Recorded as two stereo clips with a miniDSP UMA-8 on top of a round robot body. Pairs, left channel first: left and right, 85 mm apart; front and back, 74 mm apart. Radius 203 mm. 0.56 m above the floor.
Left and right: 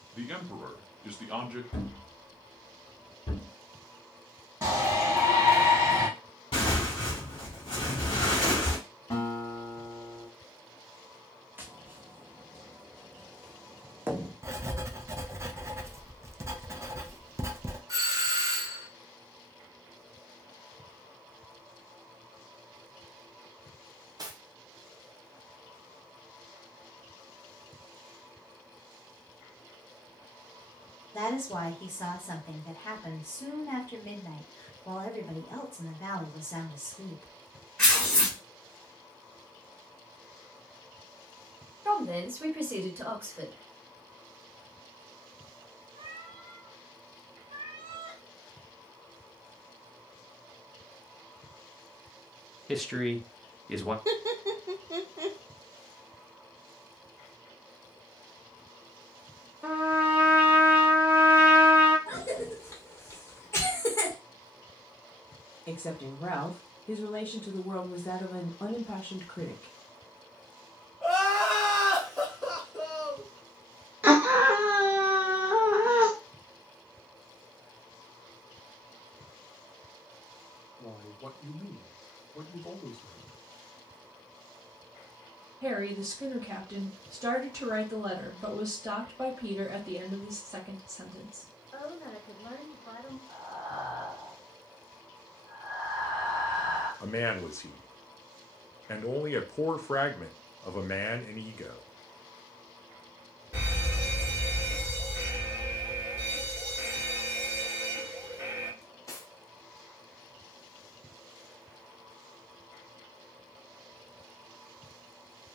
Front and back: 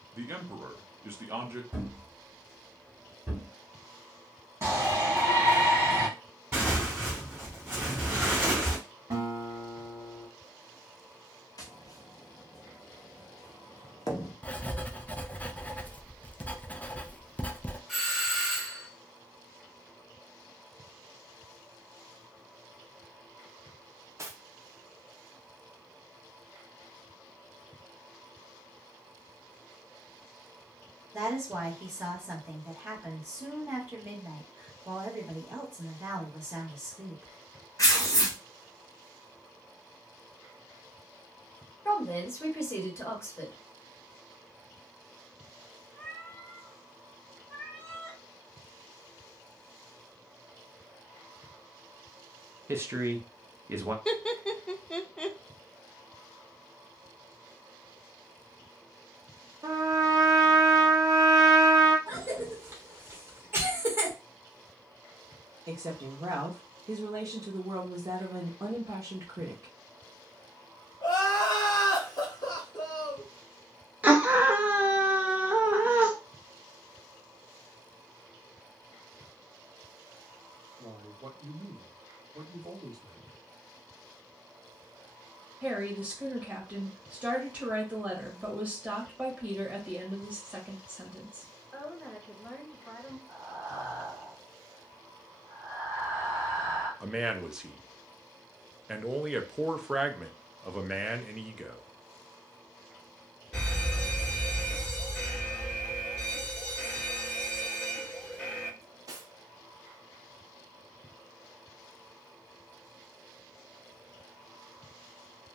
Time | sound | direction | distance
0.1 | a man speaking | 160° right | 1.0 m
1.7 | a thud | 115° left | 0.8 m
4.6 | a shout | 145° right | 1.4 m
6.5 | tearing paper | 110° left | 0.9 m
9.1 | a guitar | 145° left | 0.6 m
11.6 | tapping | 25° right | 0.9 m
14.4 | writing | 60° right | 0.6 m
17.9 | a doorbell | 95° right | 1.2 m
24.2 | cutlery clinking | 130° right | 0.6 m
31.1 | a woman speaking | 135° left | 1.2 m
37.8 | tearing paper | 15° left | 1.6 m
41.9 | a woman speaking | 35° right | 1.4 m
46.0 | a cat meowing | 70° right | 1.1 m
52.7 | a man speaking | straight behind | 0.8 m
54.0 | laughter | 75° right | 0.6 m
59.6 | a trumpet | 160° right | 0.9 m
62.1 | a cough | 130° left | 1.1 m
65.7 | a woman speaking | 155° left | 0.9 m
71.0 | crying | 5° left | 1.4 m
74.0 | a scream | 135° right | 0.7 m
80.8 | a man speaking | 170° left | 1.1 m
85.6 | a woman speaking | 115° right | 1.3 m
91.7 | a woman speaking | 65° left | 1.1 m
93.3 | breathing | 140° right | 0.8 m
97.0 | a man speaking | 105° left | 0.6 m
103.5 | an alarm | 65° right | 1.8 m
108.8 | cutlery clinking | 140° left | 0.5 m